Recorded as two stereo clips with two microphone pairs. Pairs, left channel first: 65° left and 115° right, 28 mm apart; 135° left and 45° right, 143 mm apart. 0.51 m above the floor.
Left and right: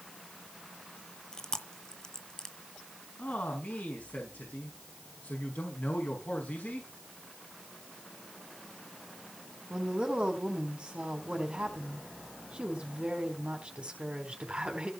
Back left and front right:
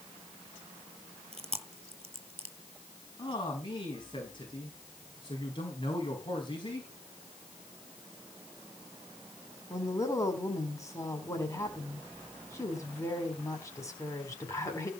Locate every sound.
1.3 s chewing: straight ahead, 1.8 m
3.2 s a man speaking: 80° left, 5 m
9.7 s a woman speaking: 160° right, 3.5 m